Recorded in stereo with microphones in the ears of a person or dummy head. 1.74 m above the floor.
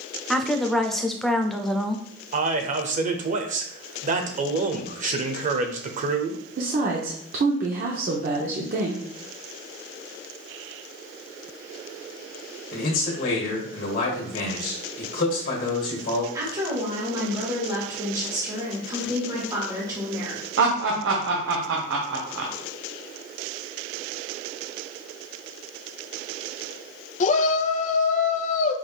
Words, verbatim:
After the rice has browned a little. I have said it twice. That alone should encourage the crew. Besides, it won't be half so bad as you think. An instant later, and the light had vanished, eclipsed by those who followed. After a while, my brother left Winchester and accompanied my father to America.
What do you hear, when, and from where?
0.3 s a woman speaking: centre (ahead or behind), 0.5 m
2.3 s a man speaking: 45° right (ahead or behind), 0.6 m
6.6 s a woman speaking: 50° right (ahead or behind), 0.8 m
12.7 s a man speaking: 55° left (ahead or behind), 1.8 m
16.3 s a woman speaking: 20° right (ahead or behind), 1.5 m
20.6 s laughter: 75° right (ahead or behind), 0.9 m
27.2 s a shout: 40° left (ahead or behind), 0.7 m